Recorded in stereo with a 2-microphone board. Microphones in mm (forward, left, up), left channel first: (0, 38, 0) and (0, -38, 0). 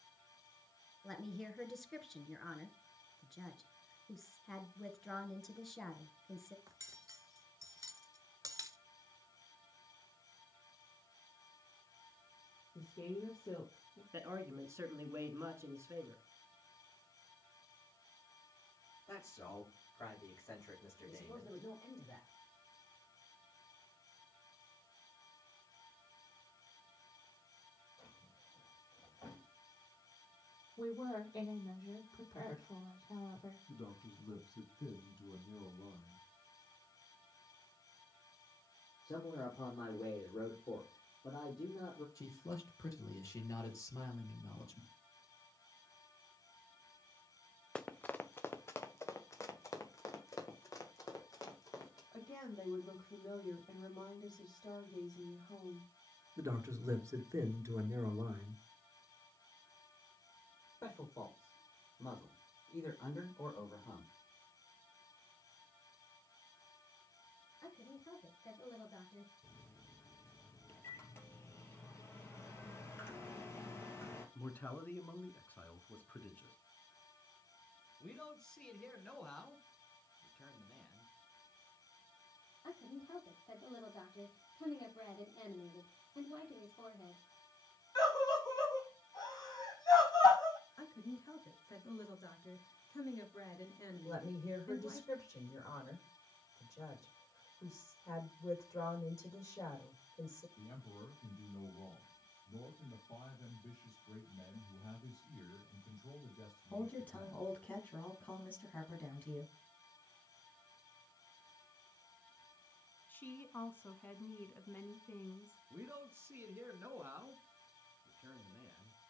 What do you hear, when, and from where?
1.0 s a woman speaking: 5° left (ahead or behind), 2.0 m
6.7 s cutlery clinking: 45° right (ahead or behind), 1.0 m
12.8 s a woman speaking: 40° left (ahead or behind), 3 m
14.1 s a man speaking: 35° right (ahead or behind), 1.8 m
19.1 s a man speaking: 40° left (ahead or behind), 7.5 m
21.1 s a man speaking: 45° left (ahead or behind), 7.5 m
28.0 s a drawer: 45° left (ahead or behind), 8 m
30.8 s a woman speaking: 55° left (ahead or behind), 5.5 m
33.7 s a man speaking: 65° left (ahead or behind), 4.5 m
39.0 s a man speaking: 60° left (ahead or behind), 4.5 m
42.1 s a man speaking: 45° left (ahead or behind), 3.5 m
47.8 s running footsteps: 15° left (ahead or behind), 0.7 m; by 52.0 s 50° left (ahead or behind), 3.5 m
52.1 s a woman speaking: 60° left (ahead or behind), 6 m
56.4 s a man speaking: 40° right (ahead or behind), 2.5 m
60.8 s a man speaking: 35° left (ahead or behind), 5.5 m
67.6 s a woman speaking: 50° left (ahead or behind), 3 m
69.4 s a microwave: 35° left (ahead or behind), 2.5 m
74.3 s a man speaking: 25° left (ahead or behind), 1.6 m
78.0 s a man speaking: 10° left (ahead or behind), 1.6 m
82.6 s a woman speaking: 55° left (ahead or behind), 5 m
88.0 s a scream: 60° left (ahead or behind), 6.5 m
90.8 s a woman speaking: 50° left (ahead or behind), 1.9 m
94.0 s a woman speaking: 45° left (ahead or behind), 8 m
100.6 s a man speaking: 45° left (ahead or behind), 5.5 m
106.7 s a woman speaking: 25° left (ahead or behind), 4.5 m
113.1 s a woman speaking: 25° left (ahead or behind), 1.2 m
115.7 s a man speaking: 30° right (ahead or behind), 1.8 m